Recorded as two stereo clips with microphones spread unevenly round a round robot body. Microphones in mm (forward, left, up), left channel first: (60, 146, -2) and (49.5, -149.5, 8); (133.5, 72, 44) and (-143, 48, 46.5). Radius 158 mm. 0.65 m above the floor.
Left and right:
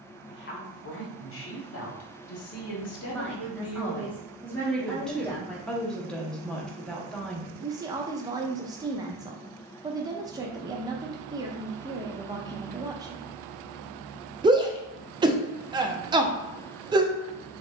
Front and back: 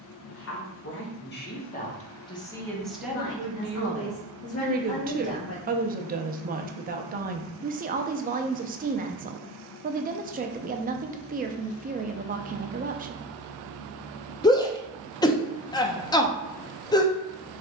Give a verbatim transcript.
How frightened she felt to see instead of Fine, as Fiona. always. Very And good too. Anita, but Others have done as much without dying. we see all these volumes of steam, Ansel. Well, they demonstrate that we have nothing to fear from the fury of a volcanic eruption.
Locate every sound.
0.3 s a woman speaking: 35° left, 1.8 m; by 4.1 s 130° left, 1.3 m
3.1 s a woman speaking: 5° left, 1.2 m
4.6 s a woman speaking: 170° left, 0.6 m
7.6 s a woman speaking: 160° right, 0.5 m
14.4 s a shout: 40° right, 0.5 m